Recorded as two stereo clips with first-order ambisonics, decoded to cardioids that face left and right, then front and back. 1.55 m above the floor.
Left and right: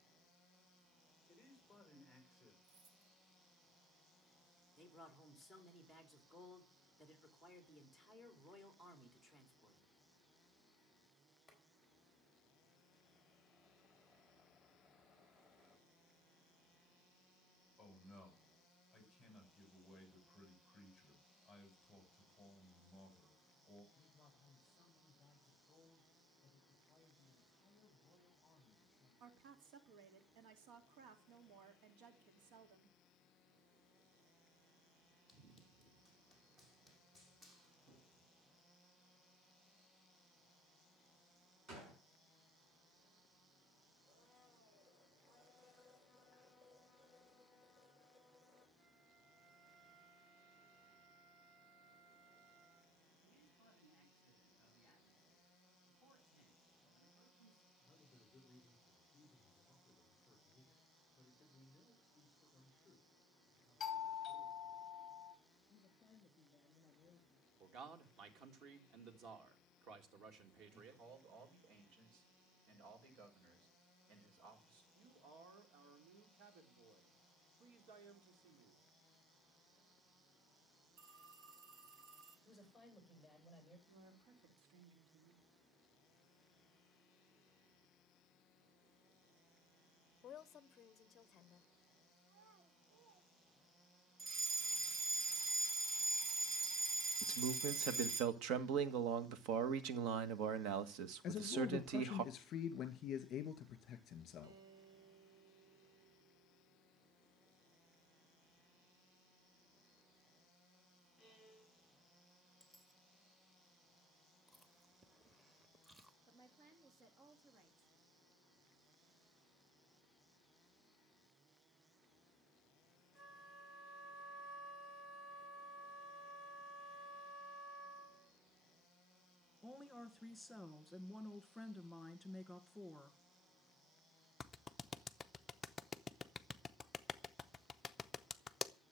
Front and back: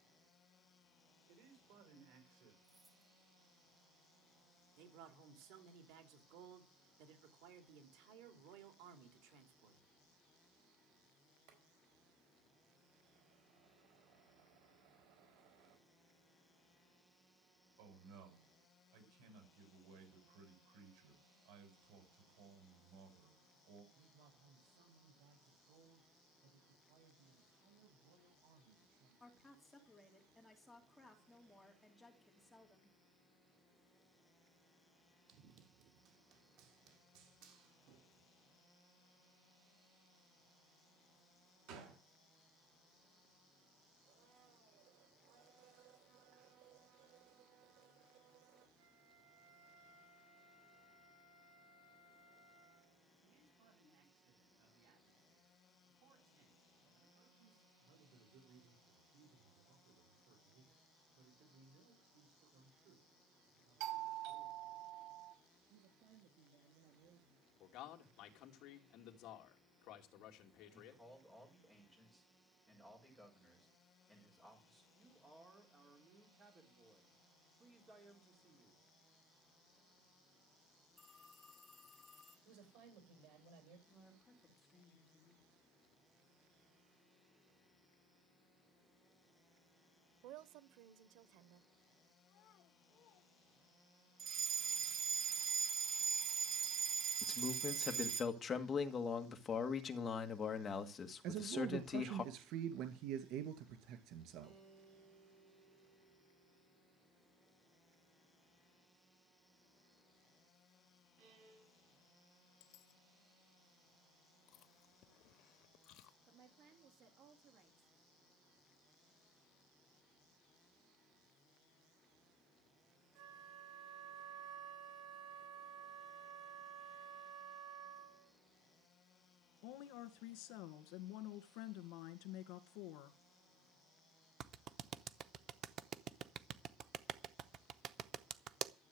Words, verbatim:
It is but an accident. They brought home so many bags of gold that it required the entire royal army to transport it. Oh no, I cannot give away the pretty creature. I have talked to Paul and Mother, or... They brought home so many bags of gold that it required the entire royal army to transport it. Our paths separated, and I saw Kraft no more and Judkins seldom. Good reason for refusing his offer when we first meet, but he said we know it speaks for untrue. He's a friend of you, man, and I will. For God, my country, and the Tsar, cries the Russian patriot. He called all the ancients and all the governors in his office. You are our new cabin boy. Pleased I am to see you. He was a fine-looking man when I met him. You are a perfect stranger to me. Boil some prunes until tender. Its movements have been felt trembling along the far-reaching line of our analysis with a certainty. Prussian is freed when he is able to protect himself. But my plan will set all to rights. Only our three selves and one old friend of mine to make up for.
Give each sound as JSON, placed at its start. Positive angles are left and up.
{"t": 1.3, "sound": "a man speaking", "azimuth_deg": -175, "distance_m": 5.0}
{"t": 2.6, "sound": "keys jangling", "azimuth_deg": -115, "distance_m": 3.5}
{"t": 4.8, "sound": "a man speaking", "azimuth_deg": -175, "distance_m": 3.0}
{"t": 11.5, "sound": "boiling", "azimuth_deg": 180, "distance_m": 4.0}
{"t": 17.8, "sound": "a man speaking", "azimuth_deg": 175, "distance_m": 7.0}
{"t": 23.9, "sound": "a man speaking", "azimuth_deg": 160, "distance_m": 7.5}
{"t": 29.2, "sound": "a woman speaking", "azimuth_deg": -90, "distance_m": 3.0}
{"t": 35.3, "sound": "running footsteps", "azimuth_deg": -165, "distance_m": 3.0}
{"t": 41.7, "sound": "a gunshot", "azimuth_deg": -155, "distance_m": 6.5}
{"t": 44.0, "sound": "a blender", "azimuth_deg": -170, "distance_m": 5.0}
{"t": 48.8, "sound": "a flute", "azimuth_deg": -175, "distance_m": 8.5}
{"t": 53.2, "sound": "a man speaking", "azimuth_deg": -160, "distance_m": 10.0}
{"t": 57.8, "sound": "a man speaking", "azimuth_deg": 165, "distance_m": 6.0}
{"t": 63.8, "sound": "a doorbell", "azimuth_deg": 160, "distance_m": 1.8}
{"t": 65.7, "sound": "a man speaking", "azimuth_deg": 155, "distance_m": 2.5}
{"t": 67.6, "sound": "a man speaking", "azimuth_deg": -45, "distance_m": 2.5}
{"t": 70.7, "sound": "a man speaking", "azimuth_deg": -105, "distance_m": 6.0}
{"t": 74.9, "sound": "a man speaking", "azimuth_deg": -110, "distance_m": 3.5}
{"t": 81.0, "sound": "a phone ringing", "azimuth_deg": -85, "distance_m": 6.5}
{"t": 82.5, "sound": "a man speaking", "azimuth_deg": -175, "distance_m": 7.5}
{"t": 83.9, "sound": "a woman speaking", "azimuth_deg": -85, "distance_m": 4.5}
{"t": 90.2, "sound": "a woman speaking", "azimuth_deg": 155, "distance_m": 1.0}
{"t": 92.2, "sound": "a child speaking", "azimuth_deg": -50, "distance_m": 1.9}
{"t": 94.2, "sound": "a fire alarm", "azimuth_deg": -140, "distance_m": 2.5}
{"t": 97.2, "sound": "a man speaking", "azimuth_deg": -70, "distance_m": 1.5}
{"t": 101.2, "sound": "a man speaking", "azimuth_deg": 150, "distance_m": 1.9}
{"t": 104.4, "sound": "a guitar", "azimuth_deg": -100, "distance_m": 6.5}
{"t": 111.2, "sound": "a violin", "azimuth_deg": 175, "distance_m": 8.5}
{"t": 112.6, "sound": "a dropped coin", "azimuth_deg": -5, "distance_m": 2.5}
{"t": 114.5, "sound": "chewing", "azimuth_deg": -15, "distance_m": 1.3}
{"t": 116.3, "sound": "a woman speaking", "azimuth_deg": -140, "distance_m": 3.0}
{"t": 123.2, "sound": "a flute", "azimuth_deg": -160, "distance_m": 2.5}
{"t": 129.6, "sound": "a woman speaking", "azimuth_deg": 0, "distance_m": 1.8}
{"t": 134.4, "sound": "a clap", "azimuth_deg": 160, "distance_m": 0.6}